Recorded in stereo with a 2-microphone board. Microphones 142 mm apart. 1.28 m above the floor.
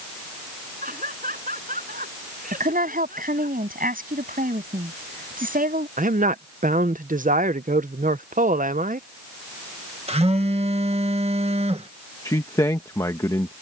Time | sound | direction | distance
0.8 | laughter | 75° right (ahead or behind) | ?
2.5 | a woman speaking | 75° right (ahead or behind) | ?
6.0 | a woman speaking | 70° right (ahead or behind) | ?
10.1 | a phone buzzing | 45° right (ahead or behind) | ?
12.2 | a man speaking | 25° left (ahead or behind) | ?